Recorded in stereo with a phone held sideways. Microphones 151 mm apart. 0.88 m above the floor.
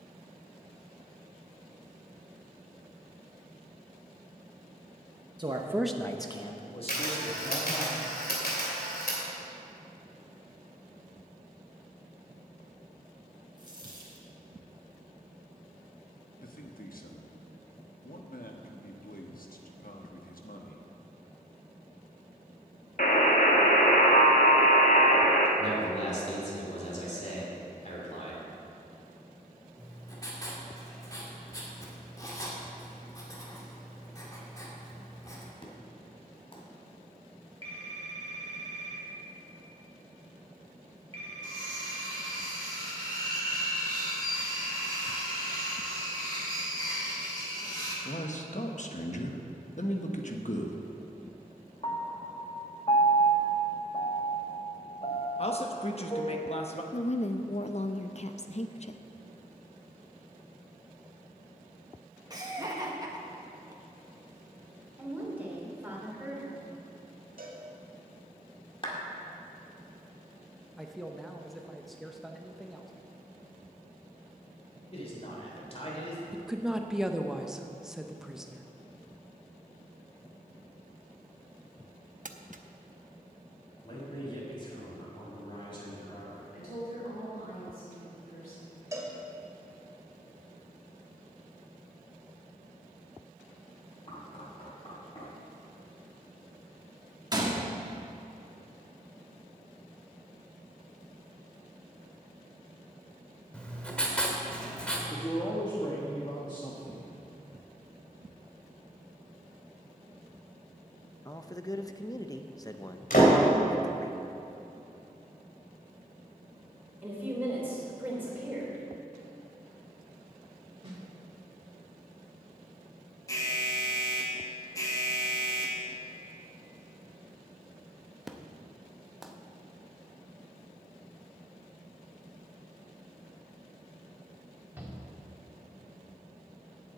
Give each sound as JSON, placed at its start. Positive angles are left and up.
{"t": 5.4, "sound": "a man speaking", "side_deg": -30, "distance_m": 0.9}
{"t": 6.9, "sound": "a camera shutter", "side_deg": 85, "distance_m": 2.5}
{"t": 13.6, "sound": "a dropped coin", "side_deg": -30, "distance_m": 2.5}
{"t": 16.4, "sound": "a man speaking", "side_deg": 70, "distance_m": 1.1}
{"t": 23.0, "sound": "a buzzer", "side_deg": 70, "distance_m": 1.3}
{"t": 25.6, "sound": "a man speaking", "side_deg": 50, "distance_m": 3.0}
{"t": 29.8, "sound": "writing", "side_deg": 25, "distance_m": 2.0}
{"t": 35.6, "sound": "an explosion", "side_deg": 40, "distance_m": 1.9}
{"t": 37.6, "sound": "a phone ringing", "side_deg": -40, "distance_m": 1.5}
{"t": 41.4, "sound": "cutlery clinking", "side_deg": 30, "distance_m": 3.5}
{"t": 48.0, "sound": "a man speaking", "side_deg": 55, "distance_m": 1.0}
{"t": 51.8, "sound": "a piano", "side_deg": 35, "distance_m": 1.1}
{"t": 55.4, "sound": "a man speaking", "side_deg": 45, "distance_m": 1.0}
{"t": 56.9, "sound": "a woman speaking", "side_deg": 45, "distance_m": 0.5}
{"t": 62.3, "sound": "laughter", "side_deg": -25, "distance_m": 1.2}
{"t": 65.0, "sound": "a woman speaking", "side_deg": -15, "distance_m": 2.5}
{"t": 67.4, "sound": "a cowbell", "side_deg": -70, "distance_m": 1.7}
{"t": 68.8, "sound": "a clap", "side_deg": 35, "distance_m": 1.9}
{"t": 70.8, "sound": "a man speaking", "side_deg": 0, "distance_m": 0.7}
{"t": 74.9, "sound": "a man speaking", "side_deg": 40, "distance_m": 3.0}
{"t": 76.3, "sound": "a woman speaking", "side_deg": -5, "distance_m": 0.7}
{"t": 82.2, "sound": "crumpling", "side_deg": -60, "distance_m": 0.6}
{"t": 83.8, "sound": "a man speaking", "side_deg": 35, "distance_m": 4.5}
{"t": 86.5, "sound": "a woman speaking", "side_deg": 70, "distance_m": 3.0}
{"t": 88.9, "sound": "a cowbell", "side_deg": -20, "distance_m": 1.8}
{"t": 94.1, "sound": "knocking", "side_deg": 40, "distance_m": 3.5}
{"t": 97.3, "sound": "a gunshot", "side_deg": -25, "distance_m": 1.2}
{"t": 103.5, "sound": "writing", "side_deg": 10, "distance_m": 1.7}
{"t": 105.1, "sound": "a man speaking", "side_deg": 30, "distance_m": 1.4}
{"t": 111.2, "sound": "a man speaking", "side_deg": 25, "distance_m": 0.6}
{"t": 113.1, "sound": "a door slam", "side_deg": 70, "distance_m": 3.0}
{"t": 117.0, "sound": "a woman speaking", "side_deg": -15, "distance_m": 3.5}
{"t": 120.8, "sound": "a snare drum", "side_deg": -40, "distance_m": 1.9}
{"t": 123.3, "sound": "an alarm", "side_deg": 20, "distance_m": 1.3}
{"t": 128.3, "sound": "an explosion", "side_deg": 0, "distance_m": 0.8}
{"t": 134.8, "sound": "a shout", "side_deg": -15, "distance_m": 2.5}